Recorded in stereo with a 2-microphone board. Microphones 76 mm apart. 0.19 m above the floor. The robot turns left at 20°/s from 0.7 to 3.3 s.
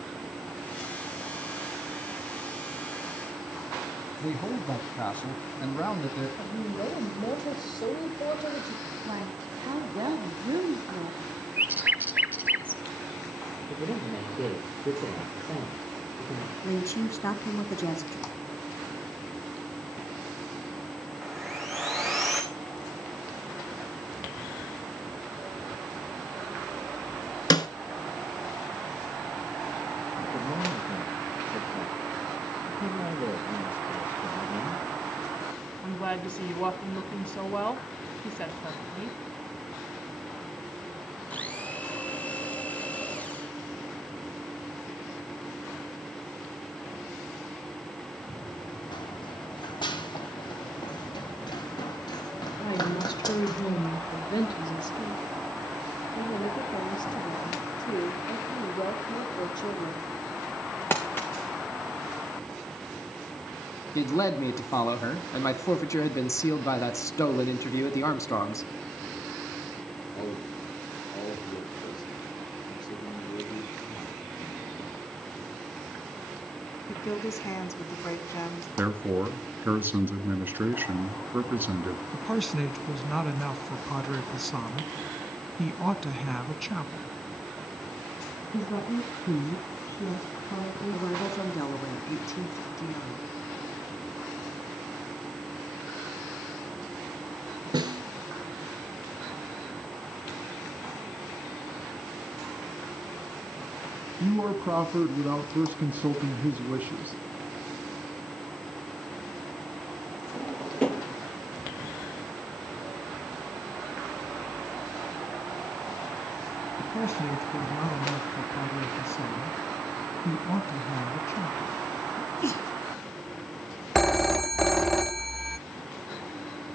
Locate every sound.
4.2 s a man speaking: 20° left (ahead or behind), 1.5 m
6.4 s a woman speaking: 75° left (ahead or behind), 5.5 m
9.1 s a woman speaking: 65° right (ahead or behind), 2.5 m
11.6 s a bird: 25° right (ahead or behind), 1.2 m
13.7 s a man speaking: 5° right (ahead or behind), 5.5 m
16.6 s a woman speaking: 40° left (ahead or behind), 2 m
21.2 s sawing: centre (ahead or behind), 3.5 m
27.5 s a snare drum: 65° left (ahead or behind), 1.6 m
30.3 s a man speaking: 20° right (ahead or behind), 3.5 m
35.8 s a woman speaking: 20° left (ahead or behind), 1.5 m
41.3 s a blender: 20° left (ahead or behind), 2 m
48.3 s running footsteps: 75° left (ahead or behind), 1.9 m; by 53.6 s 60° left (ahead or behind), 4 m
52.6 s a woman speaking: 65° left (ahead or behind), 3.5 m
56.1 s a woman speaking: 70° left (ahead or behind), 4 m
60.9 s crumpling: 30° left (ahead or behind), 3 m
64.0 s a man speaking: 45° left (ahead or behind), 1.5 m
70.1 s a man speaking: 65° left (ahead or behind), 4 m
76.9 s a woman speaking: 40° left (ahead or behind), 1.6 m
78.8 s a man speaking: 25° right (ahead or behind), 2 m
82.1 s a man speaking: centre (ahead or behind), 1.5 m
88.5 s a woman speaking: 45° left (ahead or behind), 2.5 m
90.9 s a woman speaking: 45° left (ahead or behind), 1.8 m
97.7 s a snare drum: 75° right (ahead or behind), 1.2 m
104.2 s a man speaking: 20° right (ahead or behind), 1.2 m
110.3 s a drawer: 15° left (ahead or behind), 2.5 m
116.8 s a man speaking: 35° left (ahead or behind), 1.9 m
122.2 s a sneeze: 35° left (ahead or behind), 2 m
124.0 s a phone ringing: 5° left (ahead or behind), 0.5 m